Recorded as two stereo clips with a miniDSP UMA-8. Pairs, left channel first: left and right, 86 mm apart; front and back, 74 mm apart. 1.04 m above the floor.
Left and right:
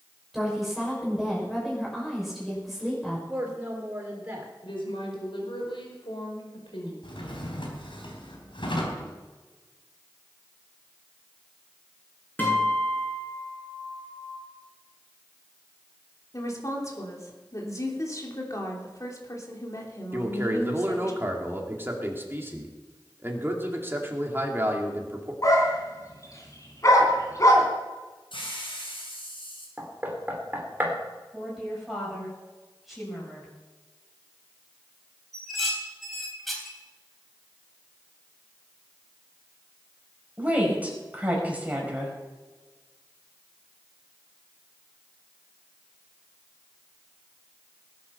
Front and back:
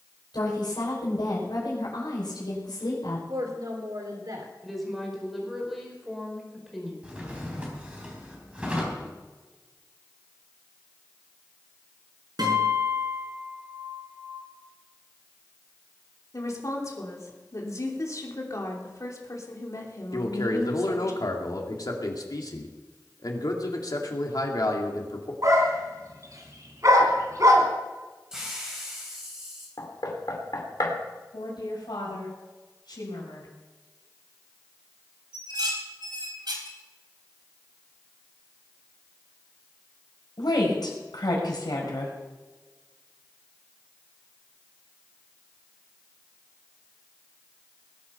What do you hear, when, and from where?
0.3 s a woman speaking: straight ahead, 5.5 m
3.3 s a woman speaking: 160° right, 2.5 m
4.6 s a woman speaking: 90° left, 4.5 m
7.0 s a drawer: 105° left, 4 m
12.4 s a guitar: 160° left, 7 m
16.3 s a woman speaking: 40° left, 3 m
20.1 s a man speaking: 25° right, 2.5 m
25.4 s a dog barking: 140° left, 3 m
28.3 s a hiss: 100° left, 5 m
29.8 s knocking: 25° right, 2.5 m
31.3 s a woman speaking: straight ahead, 5.5 m
35.3 s dishes clattering: straight behind, 3.5 m
40.4 s a woman speaking: 20° right, 5 m